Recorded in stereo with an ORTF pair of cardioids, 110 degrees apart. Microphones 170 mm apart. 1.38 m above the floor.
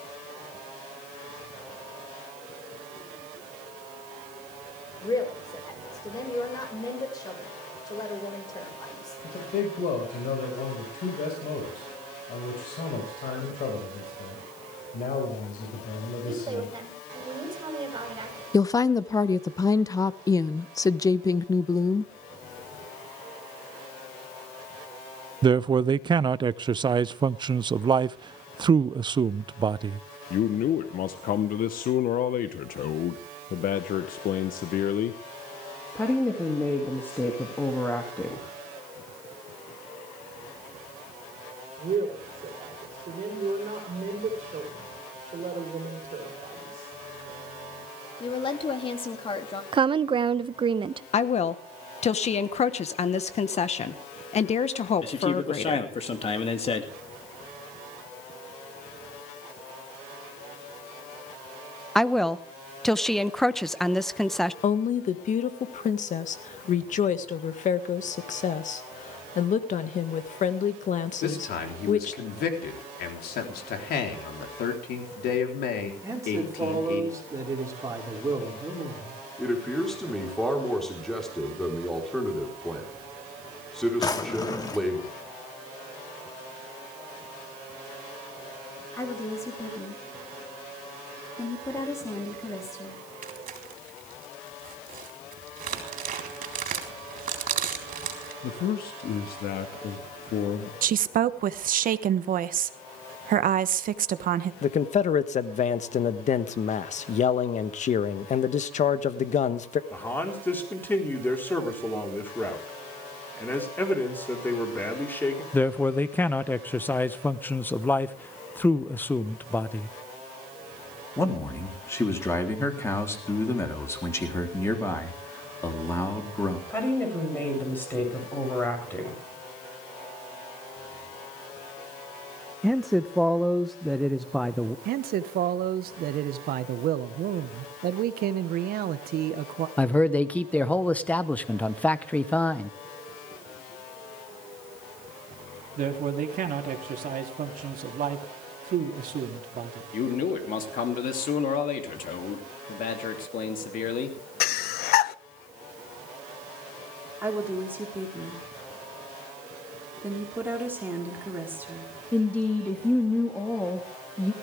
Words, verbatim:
Really, said Agnes, to them you are not men but children, to let a woman terrifies. It's a big blow to know that one of the two best motors, on which so much time and trouble has been spent, now lies at the bottom of the sea. Can you tell me about it? You'll find the party at the Pine Top Inn, said J. Pinkney Bloom. Therefore, they cannot exercise functions of life through assumed body. You knew it must come to this sooner or later, Toad, the Badger explained severely. Paddington made the mistake of overacting. Really, said Agnes, to them you are not men but children, to let a woman terrifies. You were led to a handsome cart drop. Common ground of agreement. I will, till she encroaches on this concession, and dares to hope for a greater. Was silent for some time, and then said, I will, till she encroaches on this concession. Only the beautiful princess rejoiced over Fergo's success and looked on him with friendly glances. This time he which was convicted and sentenced to hang on the thirteenth day of May, eighteen eighty. Follows that it is by the will of the Lord. It appears to me far more suggestive than the alternative plan. Citizenship label. I will do as you bid me. Then he put out his hand and caressed her. The first is that of for... She spoke with shaken voice, her eyes fixed upon him. The Confederates advanced in a dense mass, yelling and cheering, and the discharge of the guns... The Hans discontinued their service along this route, and as evidence that they were badly shaken... Therefore, they cannot exercise functions of life through assumed body. One morning, she was driving her cows through the meadows when she heard nearby a loud groan. Paddington made the mistake of overacting. Hence it follows that it is by the hence it follows that it is by the will of Rome that we can in reality acquire. I've heard they keep their whole establishment on factory fine. Therefore, they cannot exercise functions of life through assumed body. You knew it must come to this sooner or later, Toad, the Badger explained severely. I will do as you bid me. Then he put out his hand and caressed her. Indeed, if you knew all, you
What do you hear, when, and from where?
5.0 s a woman speaking: 20° left, 5.5 m
9.2 s a man speaking: 55° left, 5.5 m
16.2 s a woman speaking: 25° right, 7 m
18.5 s a woman speaking: 20° left, 0.8 m
25.4 s a man speaking: 25° right, 0.5 m
30.3 s a man speaking: 55° left, 1.0 m
36.0 s a woman speaking: 10° left, 2.5 m
41.8 s a woman speaking: 45° right, 4.5 m
48.2 s a woman speaking: 30° left, 3 m
49.7 s a woman speaking: 30° right, 0.8 m
51.1 s a woman speaking: 40° left, 1.4 m
55.0 s a man speaking: 35° left, 2.5 m
62.0 s a woman speaking: straight ahead, 0.9 m
64.6 s a woman speaking: 50° left, 1.8 m
71.2 s a man speaking: 70° left, 3.5 m
76.0 s a man speaking: 20° right, 5 m
79.4 s a man speaking: straight ahead, 4 m
84.0 s a drawer: 25° left, 1.8 m
89.0 s a woman speaking: 20° left, 3.5 m
93.2 s tearing paper: 55° right, 4 m
98.4 s a man speaking: 65° left, 1.7 m
100.8 s a woman speaking: 55° right, 1.1 m
104.6 s a man speaking: 45° left, 1.2 m
109.9 s a man speaking: 10° left, 4.5 m
115.5 s a man speaking: 10° left, 1.0 m
121.2 s a man speaking: 15° left, 3.5 m
126.7 s a woman speaking: 10° left, 7.5 m
132.6 s a man speaking: straight ahead, 0.7 m
134.8 s a man speaking: 70° right, 1.4 m
139.8 s a man speaking: 10° left, 1.1 m
145.8 s a man speaking: 55° right, 3 m
149.9 s a man speaking: 55° left, 3 m
154.4 s breathing: 70° left, 0.5 m
157.2 s a woman speaking: 10° right, 4.5 m
162.1 s a woman speaking: 10° left, 2.0 m